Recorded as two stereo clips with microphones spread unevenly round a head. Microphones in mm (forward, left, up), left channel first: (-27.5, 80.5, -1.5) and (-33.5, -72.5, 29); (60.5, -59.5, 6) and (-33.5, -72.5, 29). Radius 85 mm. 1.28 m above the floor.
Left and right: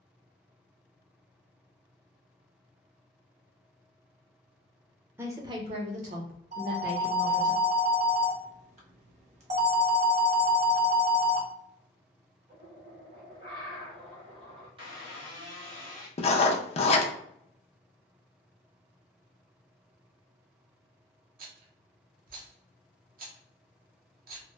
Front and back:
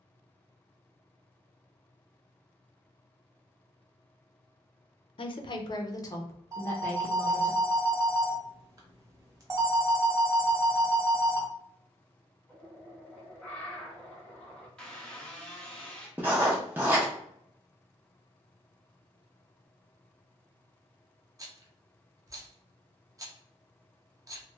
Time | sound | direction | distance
5.2 | a woman speaking | 15° right | 0.7 m
6.5 | a phone ringing | 125° right | 1.3 m
12.5 | a bird | 80° right | 1.3 m
14.8 | a squeak | 85° right | 1.7 m
16.2 | writing | 135° left | 0.6 m
21.4 | a rattle | 120° right | 0.8 m